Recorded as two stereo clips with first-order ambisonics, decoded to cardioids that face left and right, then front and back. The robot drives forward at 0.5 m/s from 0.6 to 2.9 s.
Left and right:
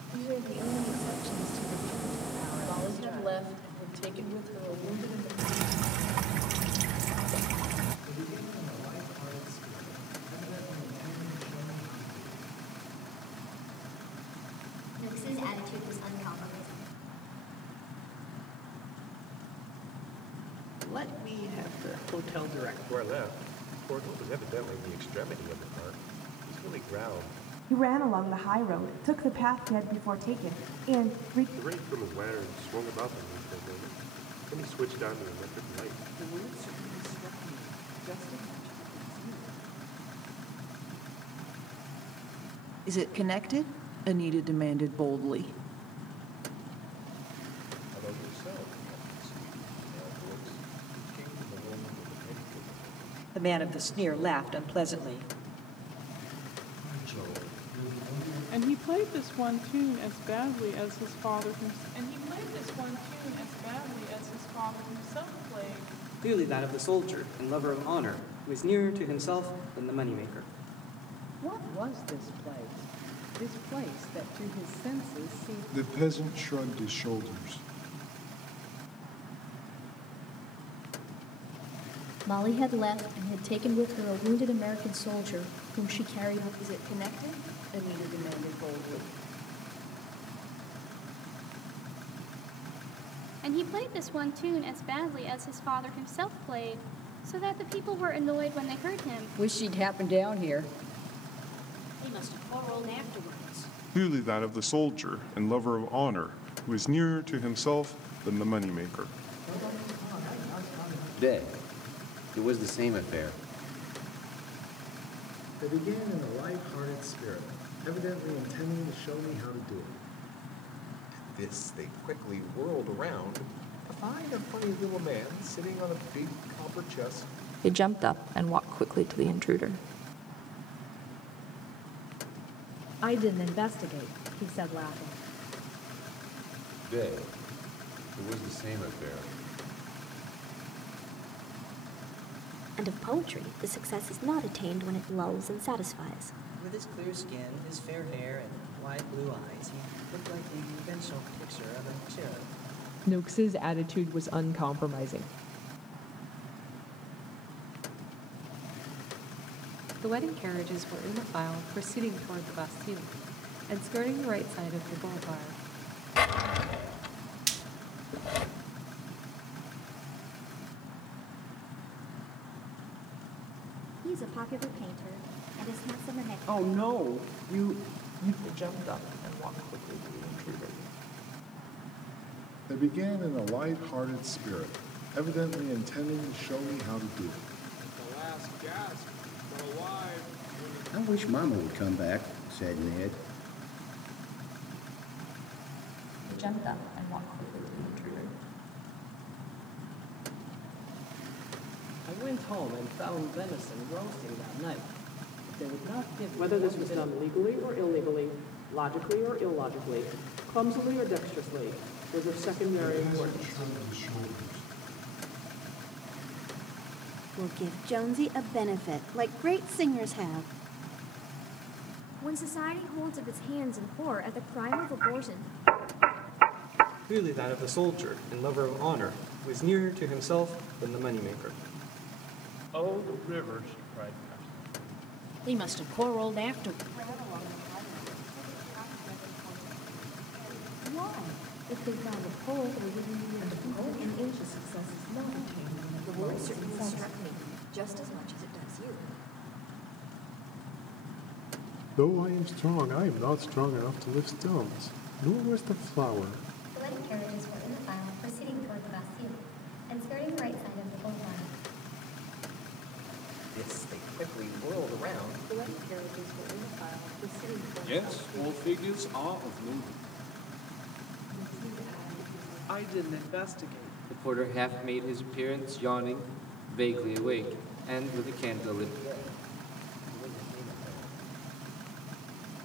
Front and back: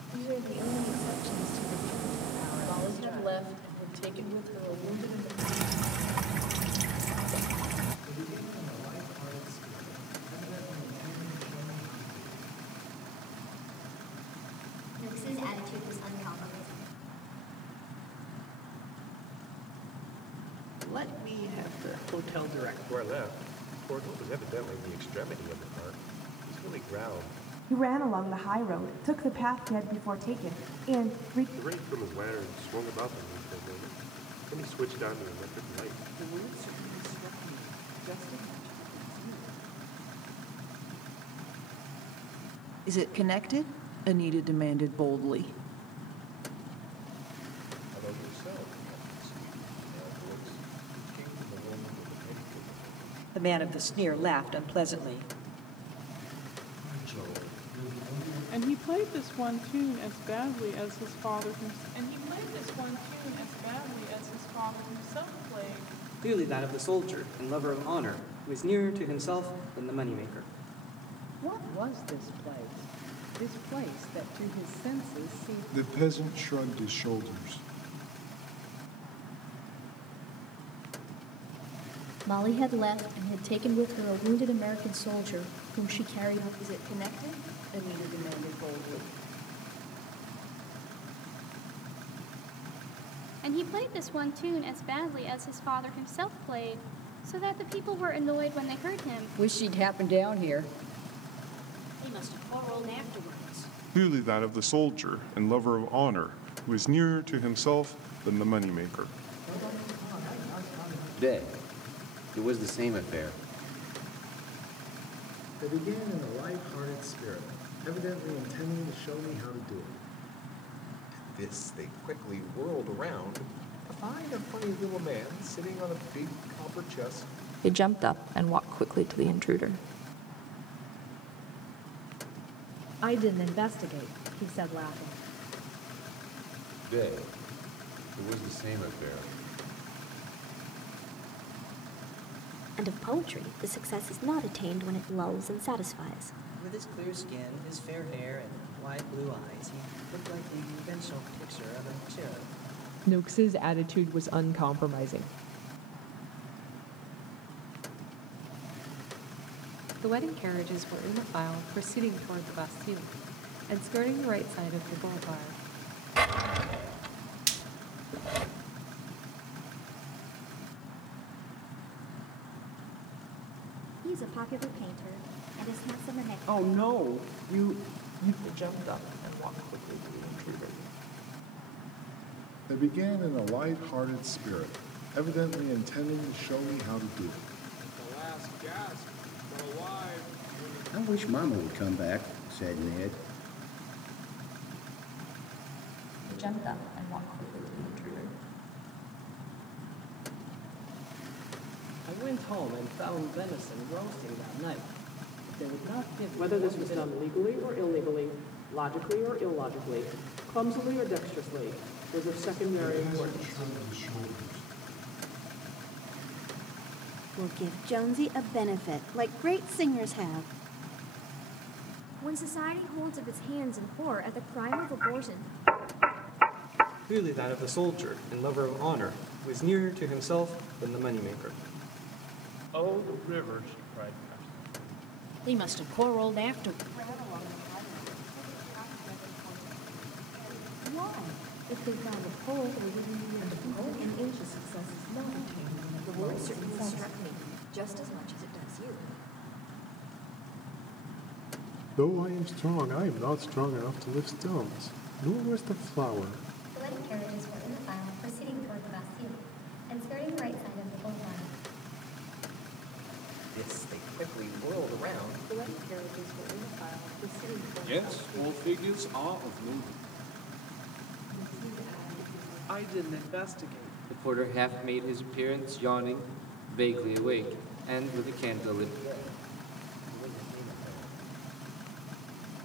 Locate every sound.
0.1 s a woman speaking: 170° right, 6.5 m
2.6 s a woman speaking: 175° left, 5 m
5.4 s dripping: 125° right, 0.9 m
8.1 s a man speaking: 95° left, 8 m
15.0 s a woman speaking: 85° left, 8 m
20.8 s a man speaking: 150° left, 2.5 m
22.9 s a man speaking: 145° right, 3 m
27.7 s a woman speaking: 110° right, 1.4 m
31.6 s a man speaking: 155° right, 3 m
36.2 s a woman speaking: 165° left, 2.5 m
42.9 s a woman speaking: 155° right, 0.9 m
47.9 s a man speaking: 150° left, 4.5 m
53.4 s a man speaking: straight behind, 2 m
56.8 s a man speaking: 85° left, 7 m
58.5 s a woman speaking: 75° left, 0.7 m
61.9 s a woman speaking: 175° left, 6.5 m
66.2 s a man speaking: 105° left, 2.5 m
71.4 s a woman speaking: straight behind, 1.6 m
75.7 s a man speaking: 170° left, 1.8 m
82.3 s a woman speaking: 150° left, 1.9 m
86.6 s a woman speaking: 80° left, 2 m
93.4 s a woman speaking: 150° right, 1.2 m
99.4 s a woman speaking: 175° left, 1.2 m
102.0 s a woman speaking: 115° left, 4 m
104.0 s a man speaking: 170° left, 0.8 m
109.5 s a man speaking: 95° left, 10 m
111.2 s a man speaking: 110° left, 1.8 m
115.6 s a man speaking: 60° left, 4.5 m
121.1 s a man speaking: 85° left, 2.0 m
127.6 s a woman speaking: 140° right, 0.8 m
133.0 s a woman speaking: 145° left, 1.1 m
136.9 s a man speaking: 175° left, 3 m
142.8 s a woman speaking: 125° right, 0.8 m
146.6 s a man speaking: 140° right, 2.5 m
153.1 s a woman speaking: 175° left, 0.6 m
160.0 s a woman speaking: 160° right, 1.7 m
166.2 s a drawer: 125° left, 1.2 m
167.5 s frying: 155° right, 1.0 m
174.0 s a woman speaking: straight behind, 1.9 m
176.5 s a woman speaking: 165° right, 1.2 m
178.4 s a woman speaking: 165° left, 4.5 m
182.7 s a man speaking: 175° right, 1.8 m
187.8 s a woman speaking: 90° left, 3.5 m
190.9 s a man speaking: 55° left, 2.5 m
196.3 s a woman speaking: 75° left, 7 m
202.1 s a man speaking: 165° left, 2.5 m
206.4 s a woman speaking: 90° left, 2.5 m
212.8 s a man speaking: 80° left, 10 m
217.4 s a woman speaking: 140° right, 0.7 m
222.2 s a woman speaking: 140° left, 1.6 m
224.7 s hammering: 110° right, 0.6 m
227.1 s a man speaking: 135° right, 1.5 m
232.7 s a man speaking: 175° left, 3 m
235.5 s a woman speaking: 175° right, 1.4 m
236.8 s a woman speaking: 160° right, 6 m
240.8 s a woman speaking: 145° left, 3 m
243.4 s a woman speaking: 115° left, 4 m
246.1 s a woman speaking: 155° right, 4 m
252.0 s a man speaking: 90° left, 1.3 m
256.7 s a woman speaking: 80° left, 6.5 m
263.3 s a man speaking: 140° left, 4 m
265.5 s a woman speaking: 150° right, 4 m
267.8 s a man speaking: 140° left, 3 m
271.3 s a woman speaking: 155° left, 10 m
272.7 s a woman speaking: 115° left, 2.0 m
274.1 s a man speaking: 175° left, 3 m
279.0 s a man speaking: 175° left, 4 m